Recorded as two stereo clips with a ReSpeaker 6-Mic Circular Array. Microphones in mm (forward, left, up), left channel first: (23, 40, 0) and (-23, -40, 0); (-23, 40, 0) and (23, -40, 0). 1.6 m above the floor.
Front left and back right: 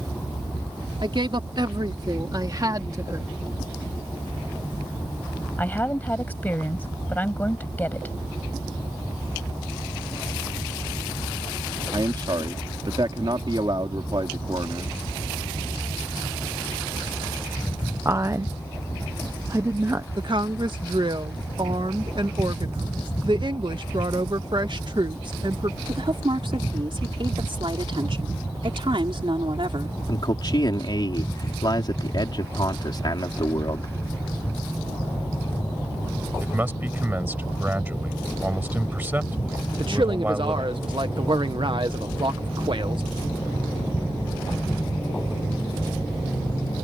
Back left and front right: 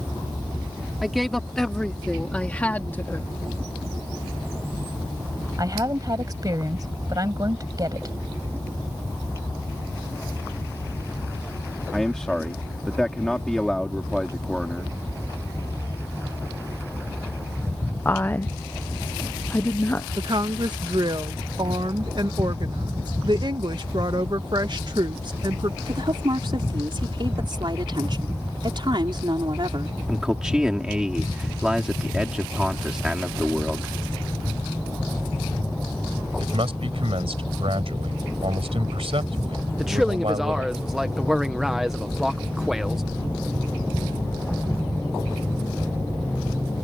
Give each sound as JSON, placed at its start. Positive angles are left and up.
{"t": 1.0, "sound": "a woman speaking", "azimuth_deg": -150}
{"t": 5.6, "sound": "a woman speaking", "azimuth_deg": -10}
{"t": 11.9, "sound": "a man speaking", "azimuth_deg": -155}
{"t": 18.1, "sound": "a woman speaking", "azimuth_deg": -175}
{"t": 20.2, "sound": "a woman speaking", "azimuth_deg": -95}
{"t": 25.9, "sound": "a woman speaking", "azimuth_deg": -95}
{"t": 30.1, "sound": "a man speaking", "azimuth_deg": 20}
{"t": 36.4, "sound": "a man speaking", "azimuth_deg": -50}
{"t": 39.8, "sound": "a man speaking", "azimuth_deg": -145}